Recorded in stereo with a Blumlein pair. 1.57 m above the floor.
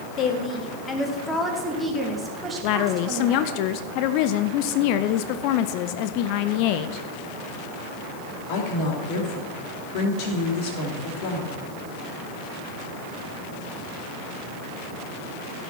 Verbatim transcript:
They leap, and with frolicsome eagerness push Latterly, some youngsters had arisen who sneered at his performances as behind the age. I cannot, therefore, bring to you this wonderful flower.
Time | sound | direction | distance
0.2 | a woman speaking | 35° left | 1.8 m
2.6 | a woman speaking | 45° left | 0.6 m
8.5 | a woman speaking | 45° left | 3 m